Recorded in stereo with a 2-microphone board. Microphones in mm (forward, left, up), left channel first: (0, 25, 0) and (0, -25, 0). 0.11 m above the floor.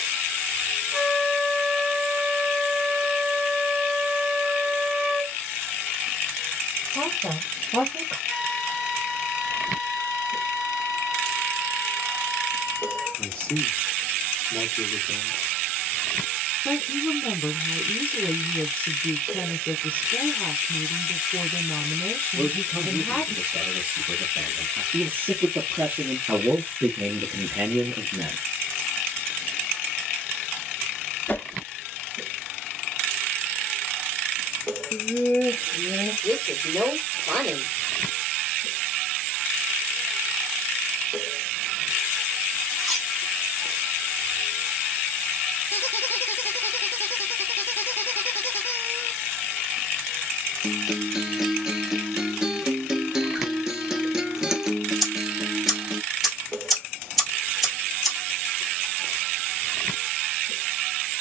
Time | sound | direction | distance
0.9 | a flute | 5° right (ahead or behind) | 0.8 m
7.0 | a woman speaking | 20° left (ahead or behind) | 2.5 m
8.3 | a flute | 5° right (ahead or behind) | 1.1 m
13.2 | a man speaking | 25° left (ahead or behind) | 2.0 m
16.6 | a woman speaking | 30° left (ahead or behind) | 1.5 m
22.4 | a man speaking | 20° right (ahead or behind) | 2 m
24.8 | a man speaking | 35° right (ahead or behind) | 2.5 m
26.3 | a man speaking | 30° right (ahead or behind) | 2.0 m
31.3 | a whoosh | 40° left (ahead or behind) | 0.8 m
34.9 | laughter | 30° left (ahead or behind) | 2.0 m
36.2 | a woman speaking | 10° left (ahead or behind) | 3 m
42.8 | cutlery clinking | centre (ahead or behind) | 1.5 m
45.7 | a squeak | 50° left (ahead or behind) | 0.6 m
50.6 | a guitar | 10° right (ahead or behind) | 0.6 m
55.0 | ticking | centre (ahead or behind) | 3 m